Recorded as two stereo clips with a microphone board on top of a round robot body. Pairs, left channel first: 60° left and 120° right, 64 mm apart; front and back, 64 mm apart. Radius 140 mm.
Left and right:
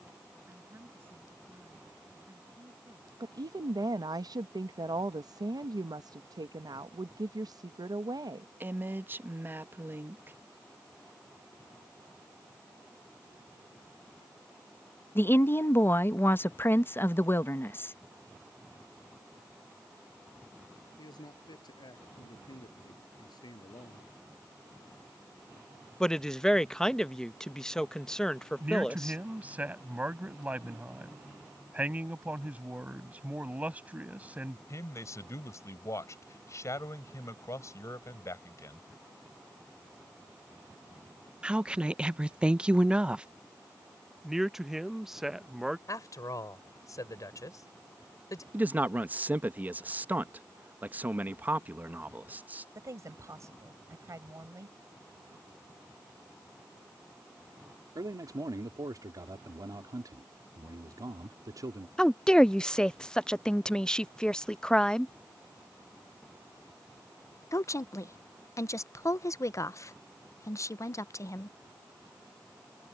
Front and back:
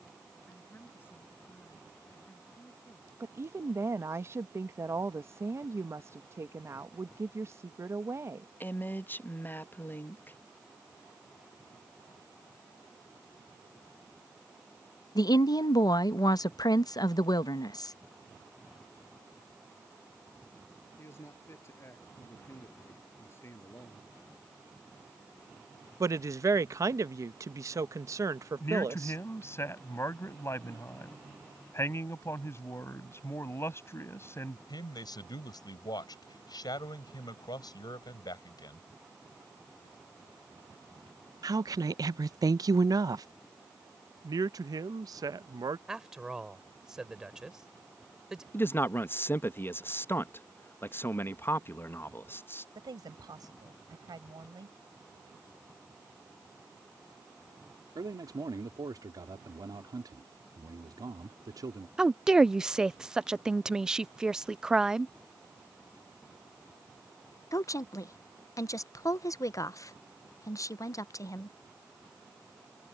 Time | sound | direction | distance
0.5 | a woman speaking | 60° right | ?
3.2 | a woman speaking | 135° right | ?
8.6 | a woman speaking | 60° right | ?
15.2 | a woman speaking | 5° left | ?
21.0 | a man speaking | 55° left | ?
26.0 | a woman speaking | 140° left | ?
28.6 | a man speaking | 50° right | ?
34.7 | a man speaking | 15° left | ?
41.4 | a woman speaking | 165° left | ?
44.2 | a man speaking | 155° left | ?
45.9 | a man speaking | 100° left | ?
48.5 | a man speaking | 55° right | ?
52.8 | a woman speaking | 165° right | ?
58.0 | a man speaking | 155° right | ?
62.0 | a woman speaking | 120° left | ?
67.5 | a woman speaking | 25° left | ?